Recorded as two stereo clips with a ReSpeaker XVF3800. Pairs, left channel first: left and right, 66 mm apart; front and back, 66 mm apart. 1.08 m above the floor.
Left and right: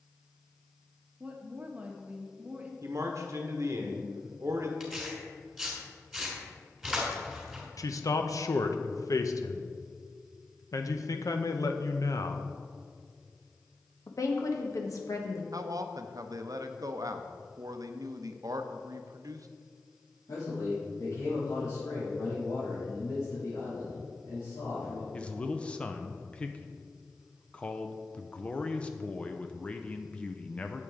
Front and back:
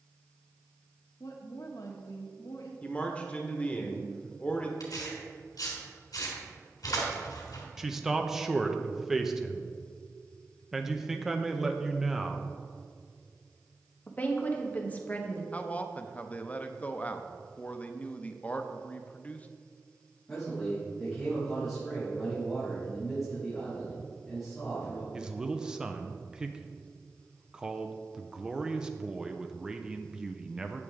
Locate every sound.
1.2 s a woman speaking: 25° right, 1.1 m
2.8 s a man speaking: 65° right, 1.0 m
4.8 s tearing paper: straight ahead, 3 m
7.8 s a man speaking: 100° left, 0.7 m
14.1 s a woman speaking: 65° left, 1.2 m
15.5 s a man speaking: 65° right, 0.6 m
20.3 s a man speaking: 90° left, 2.5 m
25.1 s a man speaking: 125° left, 0.6 m